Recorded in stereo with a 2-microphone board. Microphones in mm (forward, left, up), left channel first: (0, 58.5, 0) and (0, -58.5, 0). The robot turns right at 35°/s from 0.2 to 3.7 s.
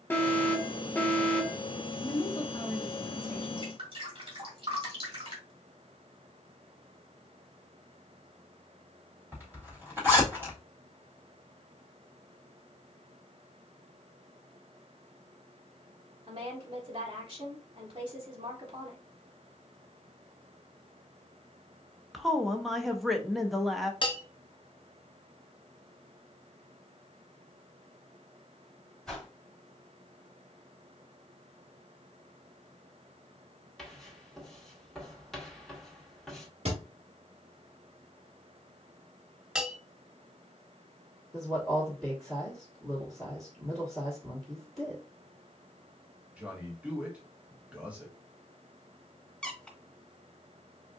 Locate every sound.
0.1 s an alarm: 20° left (ahead or behind), 1.0 m; by 1.6 s 10° left (ahead or behind), 1.0 m
2.0 s a woman speaking: 130° left, 1.2 m; by 3.5 s straight behind, 1.2 m
3.6 s dripping: 45° right (ahead or behind), 1.8 m; by 5.5 s 50° right (ahead or behind), 1.8 m
9.3 s a zipper: 20° right (ahead or behind), 2.5 m
16.3 s a woman speaking: 45° right (ahead or behind), 1.4 m
22.1 s a woman speaking: centre (ahead or behind), 0.7 m
24.0 s a bell: 45° left (ahead or behind), 0.7 m
29.1 s a whoosh: 5° left (ahead or behind), 2.0 m
33.8 s writing: 5° left (ahead or behind), 1.7 m
36.6 s a thud: 60° right (ahead or behind), 1.2 m
39.5 s a bell: 5° right (ahead or behind), 0.7 m
41.3 s a woman speaking: centre (ahead or behind), 1.8 m
46.4 s a man speaking: 10° right (ahead or behind), 1.3 m
49.4 s a squeak: 10° left (ahead or behind), 0.8 m